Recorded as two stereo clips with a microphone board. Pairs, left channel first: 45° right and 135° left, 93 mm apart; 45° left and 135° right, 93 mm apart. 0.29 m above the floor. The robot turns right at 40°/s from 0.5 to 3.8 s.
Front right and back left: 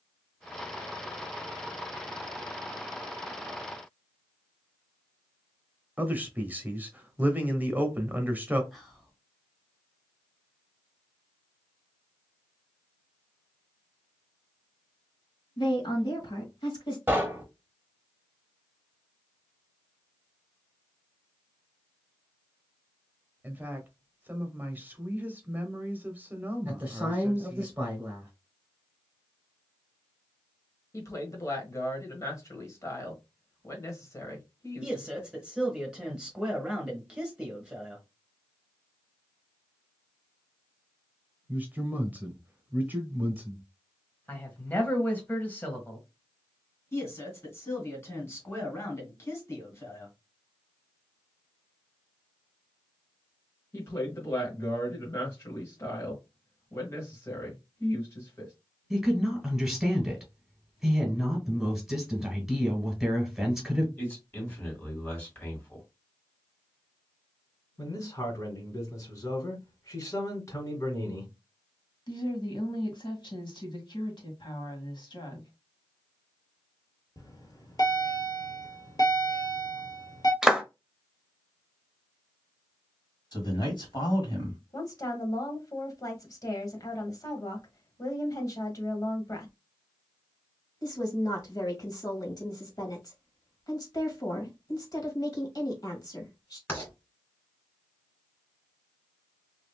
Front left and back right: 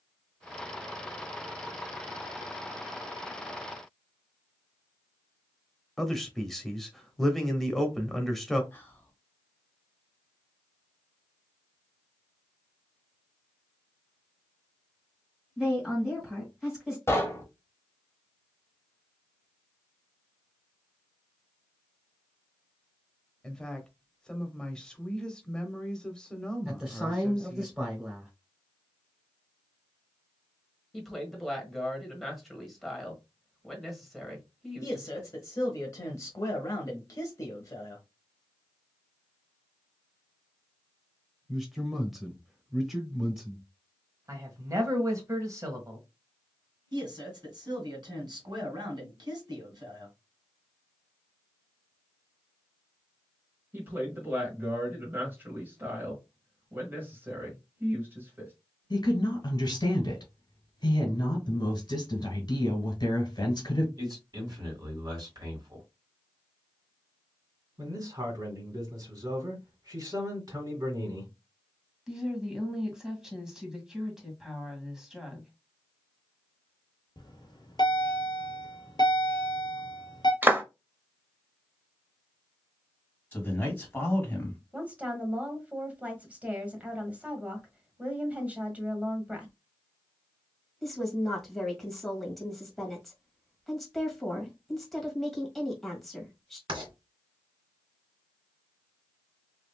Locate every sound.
6.0 s a man speaking: 125° left, 0.9 m
8.7 s whispering: 50° left, 1.3 m
15.6 s a woman speaking: 50° right, 1.5 m
17.1 s knocking: 80° left, 1.1 m
23.4 s a woman speaking: 115° left, 0.9 m
26.6 s a man speaking: 155° left, 1.2 m
30.9 s a woman speaking: 45° right, 1.3 m
34.8 s a man speaking: 65° left, 1.1 m
41.5 s a man speaking: 140° left, 1.1 m
44.3 s a man speaking: 105° right, 1.4 m
46.9 s a man speaking: 105° right, 2 m
53.7 s a woman speaking: 80° right, 1.4 m
58.9 s a woman speaking: 55° left, 1.8 m
64.0 s a man speaking: 110° right, 2.5 m
67.8 s a man speaking: 95° right, 1.8 m
72.1 s a woman speaking: 55° right, 1.5 m
77.2 s a bell: 5° left, 1.2 m
80.4 s a clap: 155° right, 0.8 m
83.3 s a man speaking: 25° right, 2 m
84.7 s a woman speaking: 65° right, 1.2 m
90.8 s a woman speaking: 40° right, 1.5 m
96.7 s writing: 115° right, 2 m